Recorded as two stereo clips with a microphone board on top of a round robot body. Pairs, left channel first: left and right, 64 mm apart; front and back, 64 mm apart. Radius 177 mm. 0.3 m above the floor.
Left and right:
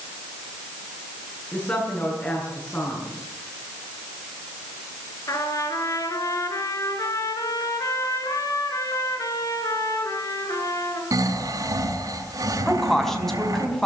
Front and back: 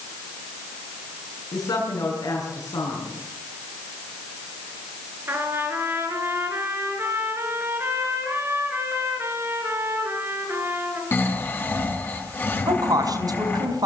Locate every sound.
1.5 s a woman speaking: 25° left, 7 m
5.3 s a trumpet: 125° left, 4.5 m
11.1 s snoring: 60° right, 5.5 m
12.7 s a woman speaking: 175° left, 4.5 m